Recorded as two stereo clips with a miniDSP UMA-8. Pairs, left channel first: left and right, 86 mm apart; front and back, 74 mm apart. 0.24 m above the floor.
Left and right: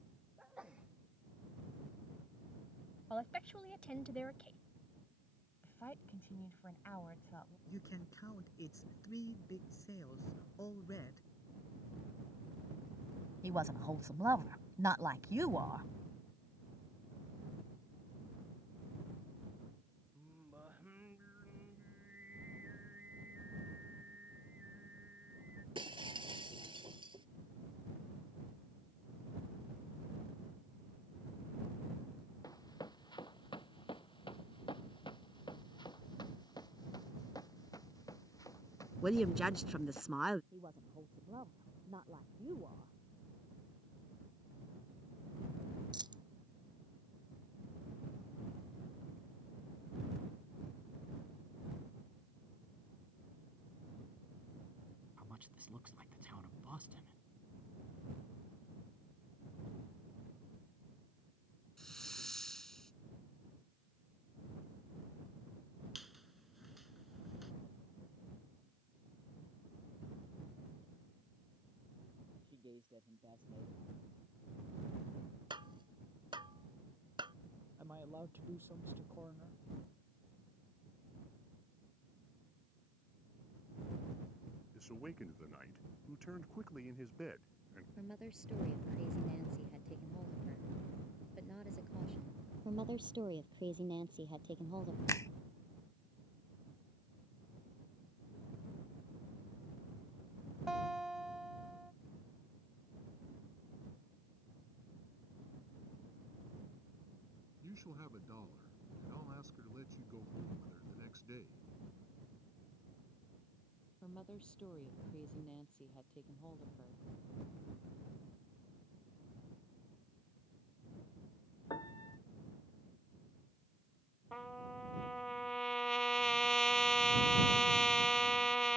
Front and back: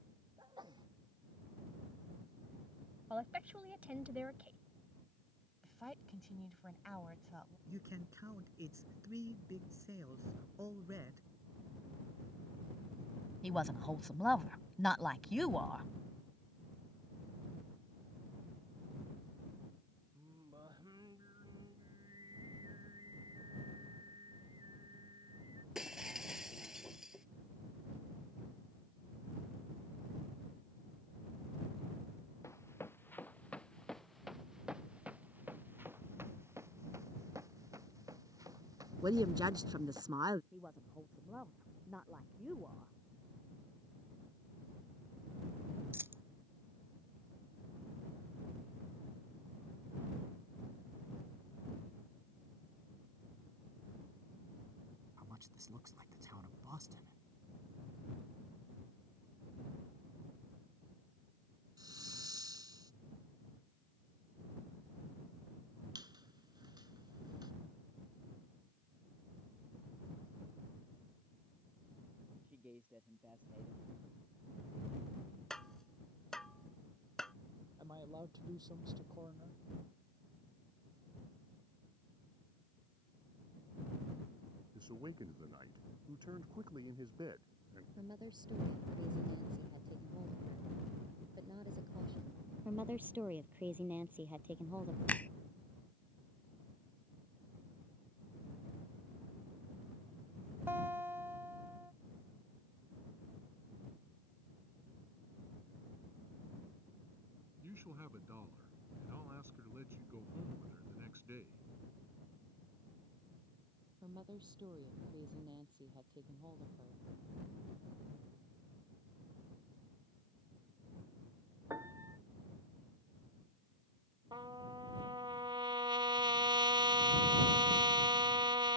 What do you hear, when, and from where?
0.4 s a sneeze: 165° right
3.1 s a woman speaking: 150° left
5.6 s a woman speaking: 85° left
7.7 s a man speaking: 135° left
13.4 s a woman speaking: 85° right
20.1 s singing: 160° right
25.8 s breaking glass: 100° right
32.4 s running footsteps: 45° left; by 40.0 s 145° left
39.0 s a woman speaking: 175° right
40.5 s a woman speaking: 100° right
45.9 s a dropped coin: 120° right
55.2 s a man speaking: 160° right
61.8 s a hiss: 175° left
66.0 s a squeak: straight behind
72.4 s a man speaking: 110° right
75.5 s tapping: 85° right
77.8 s a man speaking: 155° right
84.7 s a man speaking: 175° right
88.0 s a woman speaking: 175° right
92.7 s a woman speaking: 115° right
95.1 s a finger snap: 60° left
100.7 s a guitar: 165° right
107.6 s a man speaking: 130° right
114.0 s a woman speaking: 170° left
121.7 s a piano: 125° left
124.3 s a trumpet: 175° left